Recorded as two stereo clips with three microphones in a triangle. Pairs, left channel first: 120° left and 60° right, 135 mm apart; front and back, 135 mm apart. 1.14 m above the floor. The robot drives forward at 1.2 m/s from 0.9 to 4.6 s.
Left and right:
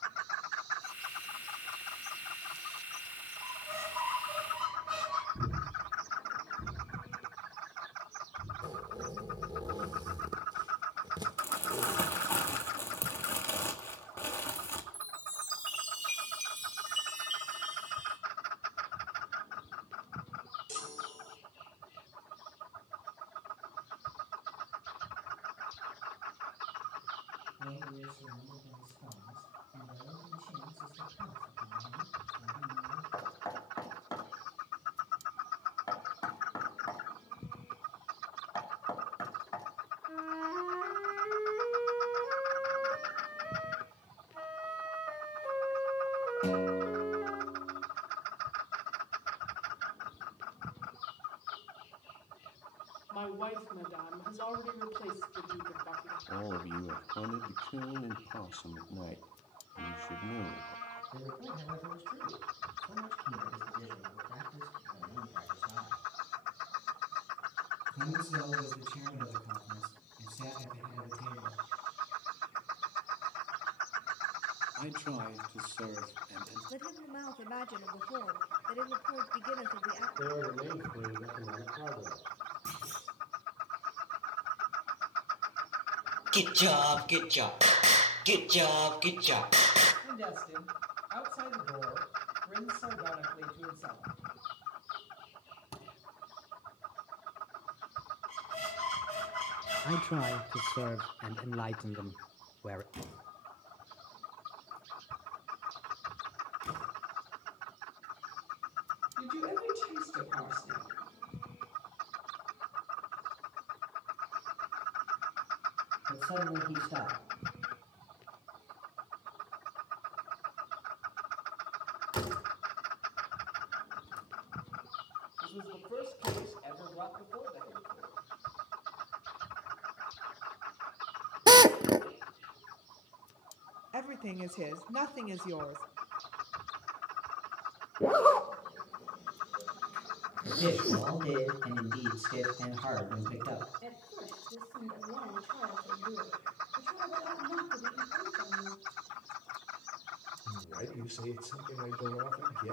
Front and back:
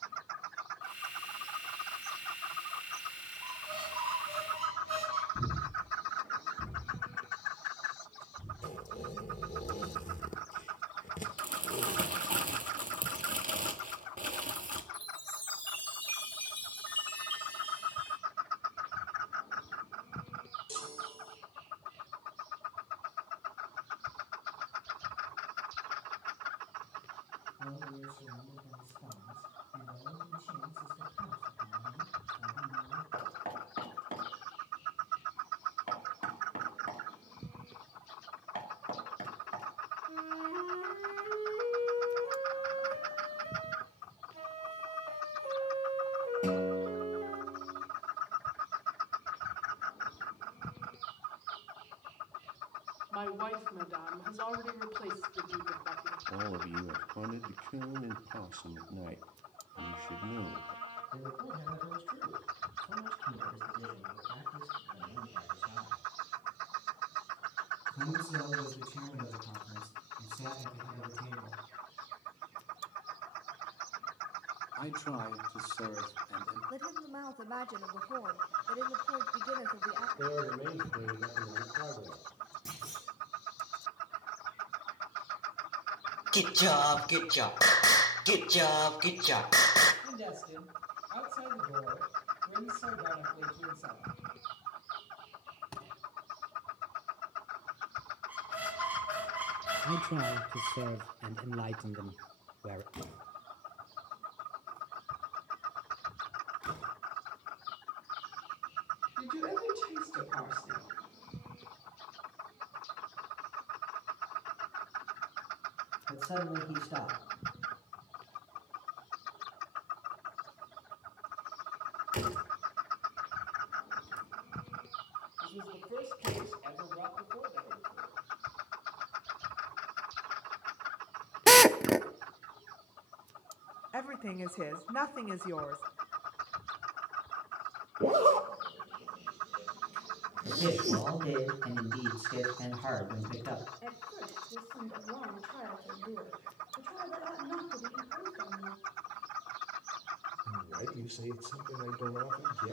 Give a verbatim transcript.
When we are surrounded by the stars, and the only chance is to pass the moment before we know it. My wife, madame, has already replaced the Duke of Buckingham. All of you have hunted the coon and possum at night, and you should know. The report, however, was true. So much keener is the vision of the practice than any other side. Clemenceau was the chairman of the conference and sat at the head of the table. I tried to serve and let him the mouth imagine of the horn, that in the point beginneth of the act. There are the mainstay of economic progress. Good job, good job, good job, good job. And Destin, outside the door, grins sardonically to himself. I try to serve and enlighten them where... Did you ever taste a parsnip? But suddenly he stopped. This was the first case ever brought before the High Court. Everything is his, nothing is yours. The fish were all dead and indeed stiff and hard when picked up. At first, this seemed a long trial to endure. A trial that ought not to be imposed on you. Why do you say it's something I don't often get?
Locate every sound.
3.4 s a squeak: 120° right, 2 m; by 5.2 s 145° right, 3 m
5.3 s breathing: 80° right, 9 m
8.6 s a zipper: 5° right, 1.3 m
11.4 s crumpling: 170° right, 1.8 m
14.9 s a chime: 75° right, 4 m
20.7 s a chime: 135° left, 3.5 m
27.6 s a man speaking: 75° right, 7 m
33.1 s knocking: straight behind, 2.5 m
40.1 s a flute: 145° right, 1.8 m
46.4 s a guitar: 155° left, 3 m
53.1 s a woman speaking: 95° left, 4 m
56.3 s a man speaking: 160° left, 1.4 m
59.8 s a trumpet: 135° left, 4.5 m
61.1 s a man speaking: 125° right, 8 m
67.9 s a man speaking: 75° right, 6.5 m
74.8 s a man speaking: 65° right, 1.6 m
76.7 s a woman speaking: 115° left, 1.4 m
80.2 s a man speaking: 125° right, 4 m
82.7 s a clunk: 95° right, 8.5 m
86.3 s singing: 55° right, 1.4 m
90.0 s a woman speaking: 140° right, 5 m
95.7 s a thud: 80° left, 3.5 m
98.3 s a squeak: 100° left, 3 m
99.8 s a man speaking: 160° right, 0.6 m
102.9 s a door slam: 100° right, 8.5 m
109.2 s a woman speaking: 100° right, 9.5 m
116.1 s a man speaking: 115° right, 8 m
122.1 s a door slam: 175° left, 3 m
125.4 s a man speaking: 175° left, 5.5 m
131.5 s a drill: 90° right, 0.7 m
133.9 s a woman speaking: 70° right, 1.1 m
138.0 s a zipper: 160° right, 1.4 m
140.4 s a man speaking: 105° right, 6.5 m
143.8 s a woman speaking: 95° right, 5 m
150.4 s a man speaking: 145° left, 3.5 m